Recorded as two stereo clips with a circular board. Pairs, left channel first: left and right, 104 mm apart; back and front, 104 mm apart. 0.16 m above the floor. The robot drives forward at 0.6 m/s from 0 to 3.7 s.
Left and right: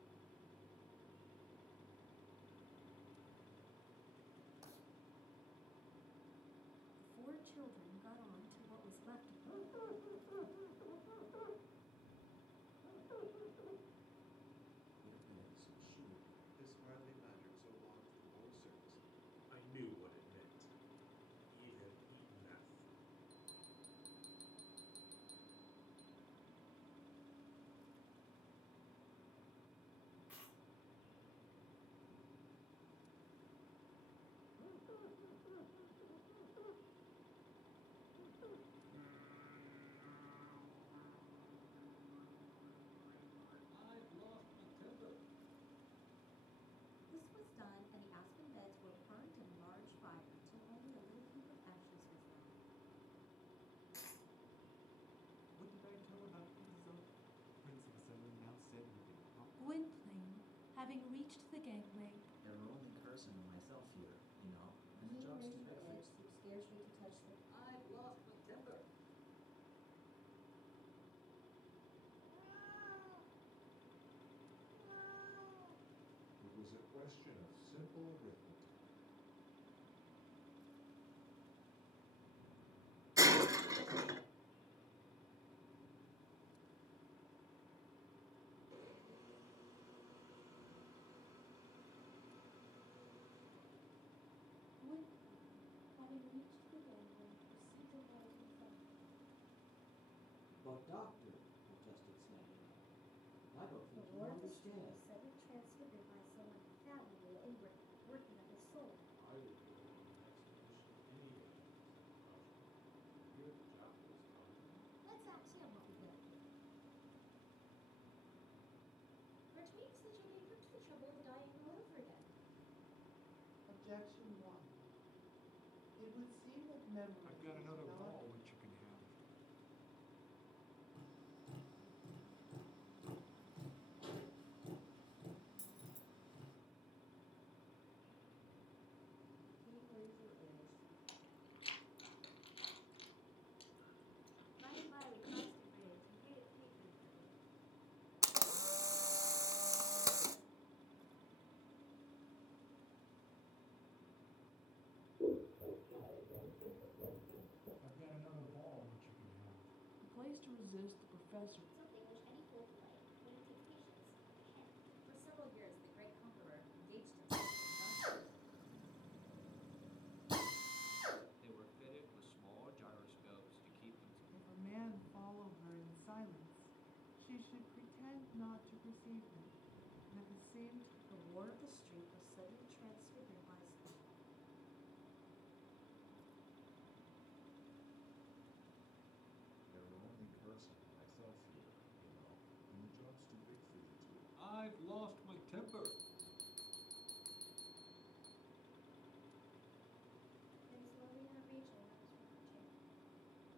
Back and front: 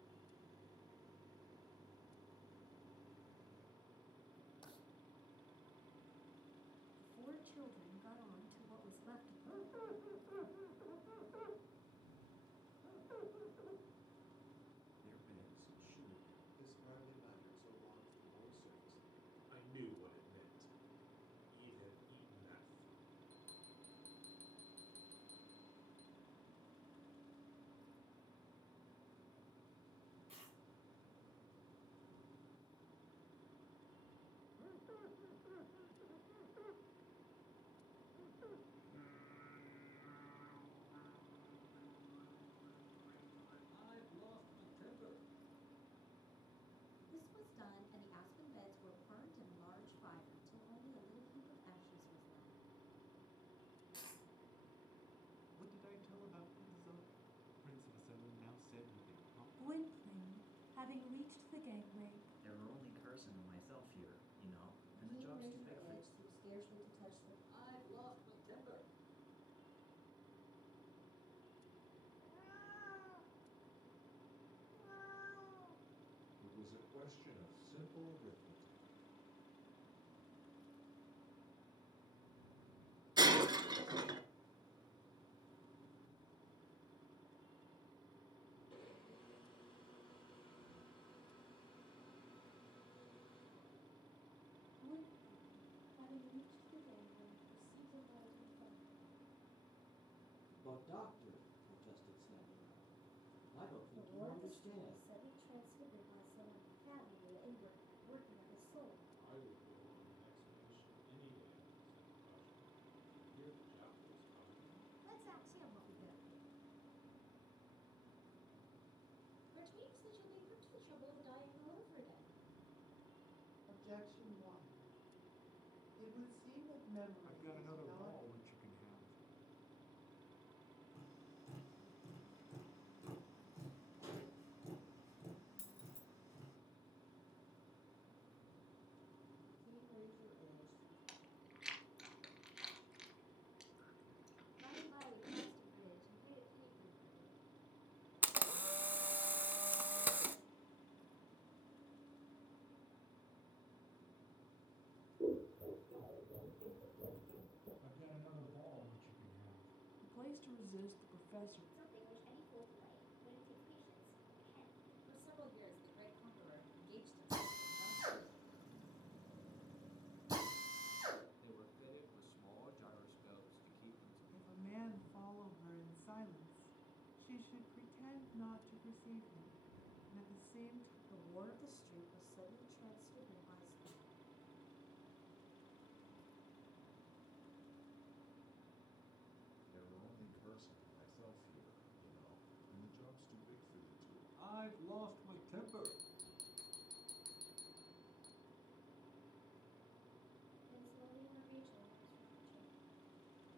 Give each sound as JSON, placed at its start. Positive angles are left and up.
{"t": 4.6, "sound": "writing", "azimuth_deg": -145, "distance_m": 4.5}
{"t": 7.0, "sound": "a woman speaking", "azimuth_deg": -50, "distance_m": 1.3}
{"t": 9.4, "sound": "a squeak", "azimuth_deg": 85, "distance_m": 1.3}
{"t": 15.0, "sound": "a man speaking", "azimuth_deg": -70, "distance_m": 2.5}
{"t": 16.4, "sound": "a man speaking", "azimuth_deg": 170, "distance_m": 3.0}
{"t": 19.5, "sound": "a man speaking", "azimuth_deg": 35, "distance_m": 2.5}
{"t": 23.3, "sound": "a bell", "azimuth_deg": 115, "distance_m": 1.1}
{"t": 30.3, "sound": "a dropped coin", "azimuth_deg": -15, "distance_m": 5.0}
{"t": 34.6, "sound": "a squeak", "azimuth_deg": 75, "distance_m": 0.7}
{"t": 38.8, "sound": "singing", "azimuth_deg": -125, "distance_m": 3.0}
{"t": 43.7, "sound": "a man speaking", "azimuth_deg": -125, "distance_m": 2.5}
{"t": 47.1, "sound": "a woman speaking", "azimuth_deg": 140, "distance_m": 2.5}
{"t": 53.9, "sound": "a dropped coin", "azimuth_deg": 145, "distance_m": 1.4}
{"t": 55.6, "sound": "a man speaking", "azimuth_deg": 70, "distance_m": 1.1}
{"t": 59.6, "sound": "a woman speaking", "azimuth_deg": 0, "distance_m": 1.1}
{"t": 62.4, "sound": "a man speaking", "azimuth_deg": -70, "distance_m": 2.0}
{"t": 65.0, "sound": "a woman speaking", "azimuth_deg": -50, "distance_m": 5.5}
{"t": 67.5, "sound": "a man speaking", "azimuth_deg": 35, "distance_m": 2.5}
{"t": 72.2, "sound": "a cat meowing", "azimuth_deg": -115, "distance_m": 1.2}
{"t": 76.4, "sound": "a man speaking", "azimuth_deg": -45, "distance_m": 2.5}
{"t": 83.2, "sound": "breaking glass", "azimuth_deg": -40, "distance_m": 0.8}
{"t": 88.7, "sound": "a blender", "azimuth_deg": -150, "distance_m": 4.5}
{"t": 94.8, "sound": "a woman speaking", "azimuth_deg": -50, "distance_m": 6.0}
{"t": 100.6, "sound": "a man speaking", "azimuth_deg": 140, "distance_m": 2.5}
{"t": 104.0, "sound": "a woman speaking", "azimuth_deg": 10, "distance_m": 2.5}
{"t": 109.2, "sound": "a man speaking", "azimuth_deg": -35, "distance_m": 5.0}
{"t": 115.0, "sound": "a woman speaking", "azimuth_deg": -55, "distance_m": 1.6}
{"t": 119.5, "sound": "a woman speaking", "azimuth_deg": -35, "distance_m": 3.0}
{"t": 123.7, "sound": "a woman speaking", "azimuth_deg": -45, "distance_m": 6.0}
{"t": 127.2, "sound": "a man speaking", "azimuth_deg": 175, "distance_m": 1.1}
{"t": 130.9, "sound": "tapping", "azimuth_deg": -60, "distance_m": 5.0}
{"t": 135.6, "sound": "keys jangling", "azimuth_deg": 180, "distance_m": 2.0}
{"t": 139.5, "sound": "a woman speaking", "azimuth_deg": -10, "distance_m": 4.0}
{"t": 141.1, "sound": "chewing", "azimuth_deg": 85, "distance_m": 1.6}
{"t": 144.6, "sound": "a woman speaking", "azimuth_deg": 30, "distance_m": 1.6}
{"t": 148.2, "sound": "a camera shutter", "azimuth_deg": -60, "distance_m": 0.5}
{"t": 155.2, "sound": "scissors", "azimuth_deg": -35, "distance_m": 2.5}
{"t": 157.8, "sound": "a man speaking", "azimuth_deg": 5, "distance_m": 5.5}
{"t": 160.0, "sound": "a woman speaking", "azimuth_deg": -140, "distance_m": 1.1}
{"t": 161.7, "sound": "a woman speaking", "azimuth_deg": -105, "distance_m": 3.5}
{"t": 165.1, "sound": "a woman speaking", "azimuth_deg": -30, "distance_m": 3.0}
{"t": 167.3, "sound": "a drill", "azimuth_deg": -55, "distance_m": 6.0}
{"t": 171.4, "sound": "a man speaking", "azimuth_deg": 170, "distance_m": 1.2}
{"t": 174.3, "sound": "a woman speaking", "azimuth_deg": 140, "distance_m": 1.2}
{"t": 181.1, "sound": "a woman speaking", "azimuth_deg": -165, "distance_m": 1.3}
{"t": 183.8, "sound": "a snare drum", "azimuth_deg": -145, "distance_m": 3.0}
{"t": 189.7, "sound": "a man speaking", "azimuth_deg": -140, "distance_m": 2.5}
{"t": 194.4, "sound": "a man speaking", "azimuth_deg": 0, "distance_m": 1.2}
{"t": 195.7, "sound": "a bell", "azimuth_deg": -40, "distance_m": 1.7}
{"t": 200.7, "sound": "a woman speaking", "azimuth_deg": 10, "distance_m": 3.0}